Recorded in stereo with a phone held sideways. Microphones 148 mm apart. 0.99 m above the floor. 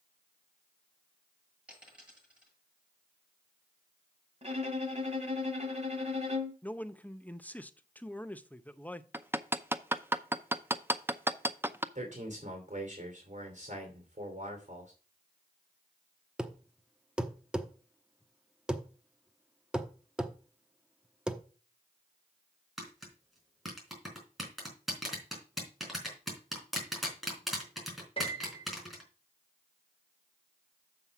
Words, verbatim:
No one can insist too earnestly that life... Thirteen small glaciers were in sight and four waterfalls.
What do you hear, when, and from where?
1.7 s a dropped coin: 10° right (ahead or behind), 7.5 m
4.4 s a violin: 45° right (ahead or behind), 1.6 m
6.6 s a man speaking: 10° left (ahead or behind), 0.7 m
9.1 s hammering: 15° right (ahead or behind), 0.6 m
11.9 s a man speaking: 55° right (ahead or behind), 3 m
16.4 s a thud: 5° right (ahead or behind), 0.8 m
22.8 s tapping: centre (ahead or behind), 4 m
28.2 s a piano: 35° left (ahead or behind), 3 m